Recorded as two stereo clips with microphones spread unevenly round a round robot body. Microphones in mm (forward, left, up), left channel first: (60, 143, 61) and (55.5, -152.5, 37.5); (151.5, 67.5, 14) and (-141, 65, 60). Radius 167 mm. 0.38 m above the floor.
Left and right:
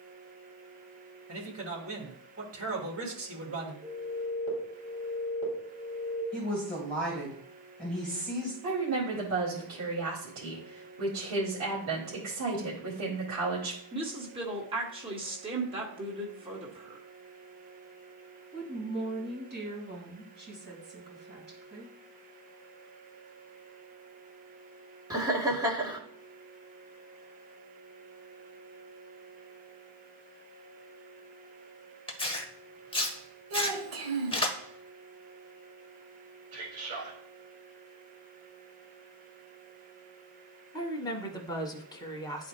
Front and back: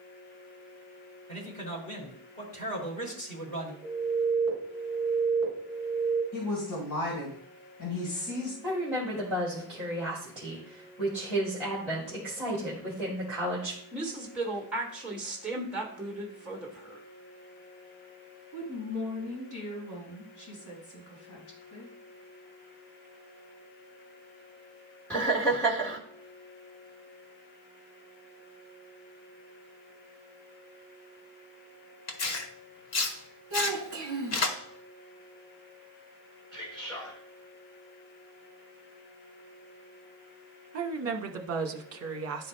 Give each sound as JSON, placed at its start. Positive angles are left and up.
{"t": 1.3, "sound": "a man speaking", "azimuth_deg": -60, "distance_m": 3.0}
{"t": 3.8, "sound": "an alarm", "azimuth_deg": -20, "distance_m": 4.5}
{"t": 6.3, "sound": "a woman speaking", "azimuth_deg": 0, "distance_m": 2.5}
{"t": 8.6, "sound": "a woman speaking", "azimuth_deg": -90, "distance_m": 2.0}
{"t": 13.9, "sound": "a woman speaking", "azimuth_deg": -80, "distance_m": 1.4}
{"t": 18.5, "sound": "a woman speaking", "azimuth_deg": -40, "distance_m": 4.5}
{"t": 25.1, "sound": "laughter", "azimuth_deg": -55, "distance_m": 1.5}
{"t": 32.1, "sound": "tearing paper", "azimuth_deg": 15, "distance_m": 1.5}
{"t": 33.5, "sound": "a child speaking", "azimuth_deg": -100, "distance_m": 2.5}
{"t": 36.5, "sound": "a man speaking", "azimuth_deg": -85, "distance_m": 2.0}
{"t": 40.7, "sound": "a woman speaking", "azimuth_deg": 165, "distance_m": 1.0}